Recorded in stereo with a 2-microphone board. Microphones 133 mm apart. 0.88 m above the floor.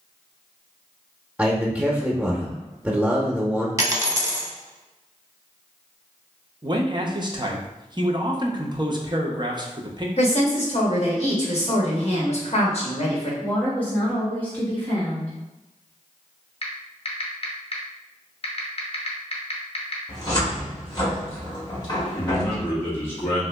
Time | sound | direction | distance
1.4 | a man speaking | 10° right (ahead or behind) | 0.6 m
3.8 | a dropped coin | 25° right (ahead or behind) | 0.8 m
6.6 | a man speaking | 35° right (ahead or behind) | 0.6 m
10.2 | a woman speaking | 50° left (ahead or behind) | 1.2 m
13.4 | a woman speaking | 10° left (ahead or behind) | 1.7 m
16.6 | typing on a keyboard | 45° left (ahead or behind) | 0.8 m
20.1 | a cupboard door | 30° left (ahead or behind) | 1.2 m
22.1 | a man speaking | 15° left (ahead or behind) | 1.3 m